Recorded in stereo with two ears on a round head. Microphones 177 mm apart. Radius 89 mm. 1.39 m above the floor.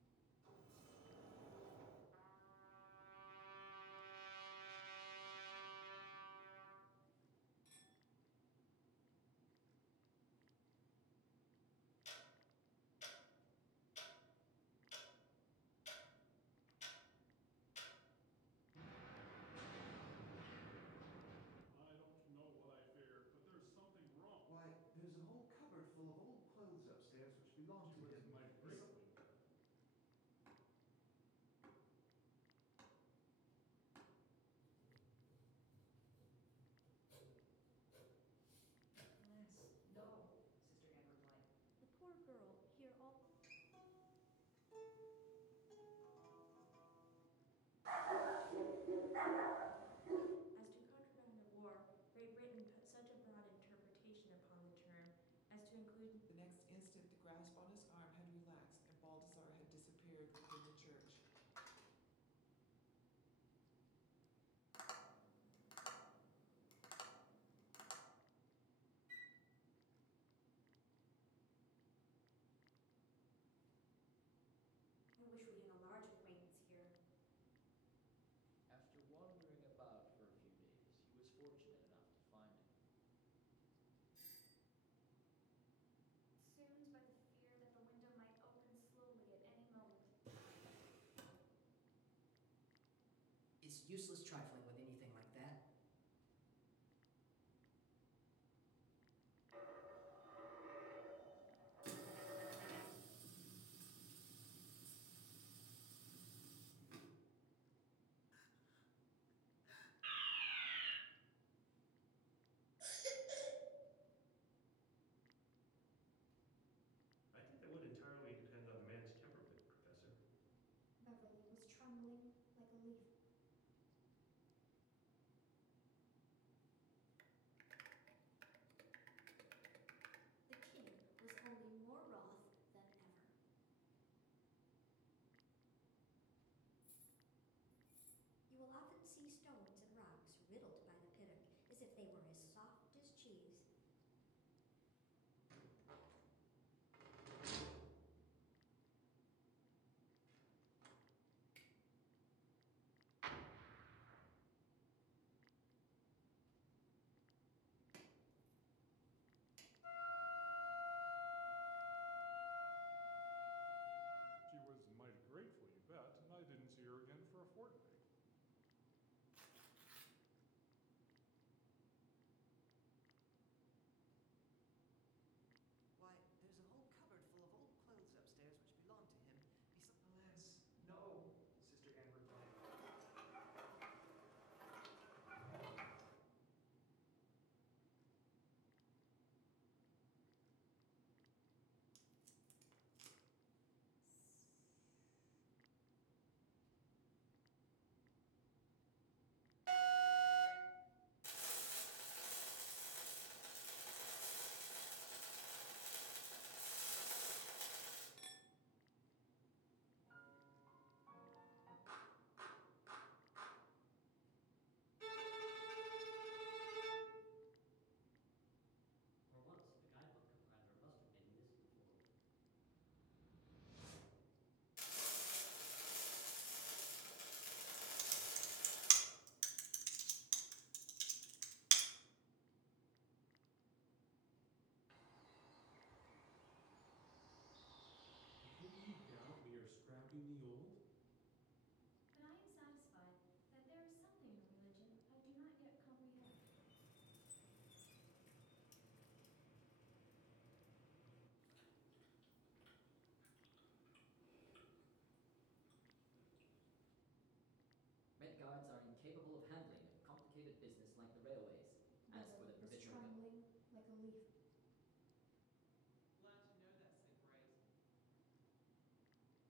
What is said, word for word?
Why, there's a whole cupboard full of old clothes upstairs which belong to him. My great window. Yes, no, Sister Anne replied. The poor girl here all... As to contraband of war, Great Britain put such a broad interpretation upon the term as to include... The next instant, the grasp on his arm had relaxed and Balthazar had disappeared within the church. I wish we had a large acquaintance here. After wandering about for a few days, he was fortunate enough to find him. Consumed by the fear that the window might open slowly at any moment. It's useless trifling with anything like that. I think that would entirely depend on the man's temperament, Professor. Beverly was trembling like a leaf. The king was only more wroth than ever. You will often see stones and rocks riddled by the pittock as if they were as soft as cheese. Mighty grateful, you bet, and I didn't see her again for a fortnight. Why, there's a whole cupboard full of old clothes upstairs which belong to him. Besides... Alas, no, Sister Anne replied. You doubt we are scrapping the old? But I am satisfied that there is something in religion I do not yet comprehend. Met guards are incapable of handling a complicated business like the railways. As for the provision of trembling like a leaf. Glad to know that, Saint Grace.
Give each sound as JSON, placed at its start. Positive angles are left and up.
{"t": 0.4, "sound": "a sliding door", "side_deg": -55, "distance_m": 2.5}
{"t": 2.1, "sound": "a trumpet", "side_deg": -50, "distance_m": 1.3}
{"t": 7.7, "sound": "a clink", "side_deg": 40, "distance_m": 2.5}
{"t": 12.1, "sound": "ticking", "side_deg": 35, "distance_m": 1.0}
{"t": 18.7, "sound": "an explosion", "side_deg": 40, "distance_m": 1.2}
{"t": 21.7, "sound": "a man speaking", "side_deg": -80, "distance_m": 1.4}
{"t": 24.5, "sound": "a man speaking", "side_deg": 55, "distance_m": 0.7}
{"t": 27.8, "sound": "a man speaking", "side_deg": 85, "distance_m": 1.9}
{"t": 29.2, "sound": "chopping", "side_deg": -10, "distance_m": 1.8}
{"t": 34.6, "sound": "writing", "side_deg": 75, "distance_m": 2.5}
{"t": 39.2, "sound": "a man speaking", "side_deg": 55, "distance_m": 1.2}
{"t": 41.8, "sound": "a woman speaking", "side_deg": 5, "distance_m": 0.7}
{"t": 43.2, "sound": "a guitar", "side_deg": 5, "distance_m": 1.3}
{"t": 47.9, "sound": "a dog barking", "side_deg": -50, "distance_m": 1.6}
{"t": 50.5, "sound": "a woman speaking", "side_deg": 55, "distance_m": 1.1}
{"t": 56.3, "sound": "a woman speaking", "side_deg": 30, "distance_m": 0.9}
{"t": 60.3, "sound": "a dropped coin", "side_deg": 15, "distance_m": 0.7}
{"t": 64.7, "sound": "tapping", "side_deg": 25, "distance_m": 0.7}
{"t": 69.1, "sound": "a flute", "side_deg": -40, "distance_m": 2.0}
{"t": 75.2, "sound": "a woman speaking", "side_deg": 55, "distance_m": 2.5}
{"t": 78.7, "sound": "a man speaking", "side_deg": -5, "distance_m": 1.0}
{"t": 84.2, "sound": "a doorbell", "side_deg": 20, "distance_m": 2.0}
{"t": 86.4, "sound": "a woman speaking", "side_deg": -70, "distance_m": 1.9}
{"t": 90.2, "sound": "a drawer", "side_deg": -35, "distance_m": 0.9}
{"t": 93.6, "sound": "a man speaking", "side_deg": -55, "distance_m": 1.1}
{"t": 99.5, "sound": "a dropped coin", "side_deg": -5, "distance_m": 1.5}
{"t": 101.8, "sound": "a running tap", "side_deg": -50, "distance_m": 1.4}
{"t": 108.3, "sound": "crying", "side_deg": 65, "distance_m": 0.6}
{"t": 110.0, "sound": "a fire alarm", "side_deg": -50, "distance_m": 1.8}
{"t": 112.8, "sound": "a baby crying", "side_deg": -20, "distance_m": 1.2}
{"t": 117.3, "sound": "a man speaking", "side_deg": 85, "distance_m": 1.9}
{"t": 121.0, "sound": "a woman speaking", "side_deg": -35, "distance_m": 1.6}
{"t": 127.2, "sound": "typing on a keyboard", "side_deg": -50, "distance_m": 0.5}
{"t": 130.5, "sound": "a woman speaking", "side_deg": -50, "distance_m": 1.2}
{"t": 136.8, "sound": "keys jangling", "side_deg": 60, "distance_m": 1.3}
{"t": 138.5, "sound": "a woman speaking", "side_deg": 40, "distance_m": 0.9}
{"t": 145.5, "sound": "a rattle", "side_deg": -50, "distance_m": 0.8}
{"t": 151.6, "sound": "a camera shutter", "side_deg": 5, "distance_m": 1.4}
{"t": 153.2, "sound": "an explosion", "side_deg": -55, "distance_m": 0.7}
{"t": 157.9, "sound": "chopping", "side_deg": -75, "distance_m": 1.3}
{"t": 159.8, "sound": "a flute", "side_deg": 80, "distance_m": 0.8}
{"t": 164.5, "sound": "a man speaking", "side_deg": -15, "distance_m": 0.6}
{"t": 169.3, "sound": "tearing paper", "side_deg": -5, "distance_m": 0.7}
{"t": 176.0, "sound": "a man speaking", "side_deg": -75, "distance_m": 0.7}
{"t": 180.0, "sound": "a man speaking", "side_deg": -15, "distance_m": 1.7}
{"t": 182.3, "sound": "dishes clattering", "side_deg": 0, "distance_m": 0.7}
{"t": 185.2, "sound": "a whoosh", "side_deg": 20, "distance_m": 0.6}
{"t": 191.9, "sound": "tape being pulled", "side_deg": -30, "distance_m": 0.7}
{"t": 194.0, "sound": "whispering", "side_deg": 50, "distance_m": 0.9}
{"t": 199.7, "sound": "an alarm", "side_deg": -45, "distance_m": 1.4}
{"t": 201.2, "sound": "frying", "side_deg": 15, "distance_m": 1.5}
{"t": 208.2, "sound": "a clink", "side_deg": 5, "distance_m": 0.7}
{"t": 210.1, "sound": "a piano", "side_deg": 0, "distance_m": 1.1}
{"t": 211.9, "sound": "a clap", "side_deg": -15, "distance_m": 1.1}
{"t": 215.0, "sound": "a violin", "side_deg": -15, "distance_m": 2.0}
{"t": 219.3, "sound": "a man speaking", "side_deg": 75, "distance_m": 2.5}
{"t": 222.6, "sound": "a whoosh", "side_deg": 50, "distance_m": 2.0}
{"t": 224.8, "sound": "frying", "side_deg": 45, "distance_m": 1.4}
{"t": 228.0, "sound": "typing on a keyboard", "side_deg": -70, "distance_m": 0.9}
{"t": 234.9, "sound": "a bird", "side_deg": 5, "distance_m": 1.5}
{"t": 238.4, "sound": "a man speaking", "side_deg": -65, "distance_m": 2.0}
{"t": 242.1, "sound": "a woman speaking", "side_deg": 60, "distance_m": 2.5}
{"t": 246.2, "sound": "a squeak", "side_deg": 40, "distance_m": 0.6}
{"t": 251.4, "sound": "chewing", "side_deg": 30, "distance_m": 1.8}
{"t": 258.2, "sound": "a man speaking", "side_deg": -55, "distance_m": 0.8}
{"t": 262.1, "sound": "a woman speaking", "side_deg": -40, "distance_m": 1.8}
{"t": 266.2, "sound": "a woman speaking", "side_deg": 45, "distance_m": 2.0}